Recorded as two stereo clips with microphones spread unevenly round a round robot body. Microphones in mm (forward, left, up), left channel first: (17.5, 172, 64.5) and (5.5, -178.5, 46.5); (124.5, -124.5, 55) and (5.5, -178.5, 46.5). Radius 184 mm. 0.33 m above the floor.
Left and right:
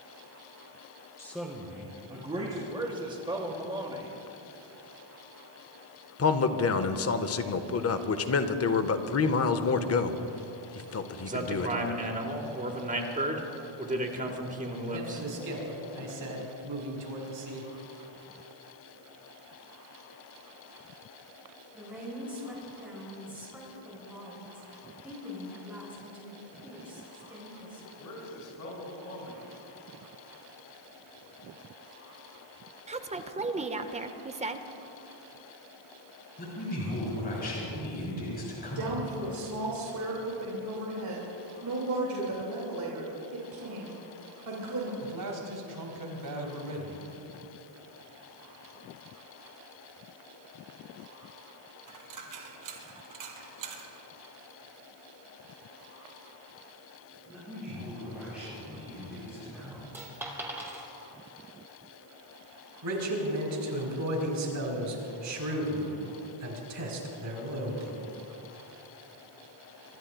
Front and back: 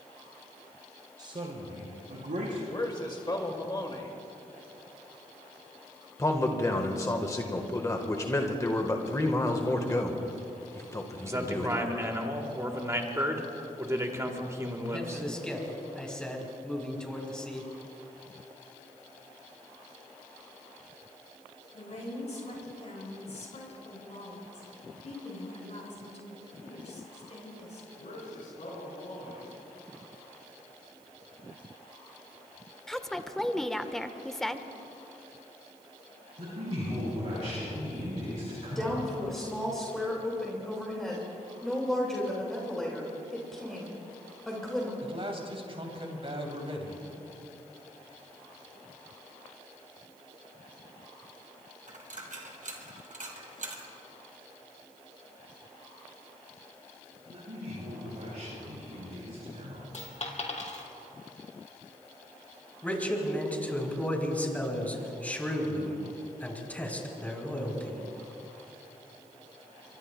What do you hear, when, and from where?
1.2 s a man speaking: 170° left, 1.1 m; by 2.6 s 165° right, 3 m
2.7 s a man speaking: 20° right, 1.6 m
6.2 s a man speaking: 80° left, 1.0 m
11.2 s a man speaking: 125° right, 1.5 m
14.9 s a man speaking: 60° right, 5 m
21.7 s a woman speaking: 5° right, 4.5 m
28.0 s a man speaking: 50° left, 5 m
32.9 s a woman speaking: 65° right, 0.9 m
36.4 s a man speaking: 155° left, 5.5 m
38.8 s a woman speaking: 65° right, 3 m
45.0 s a man speaking: 115° right, 3.5 m
51.9 s a dropped coin: 130° right, 2 m
57.3 s a man speaking: straight behind, 7 m
59.9 s a dropped coin: 10° right, 2.5 m
62.8 s a man speaking: 55° right, 4.5 m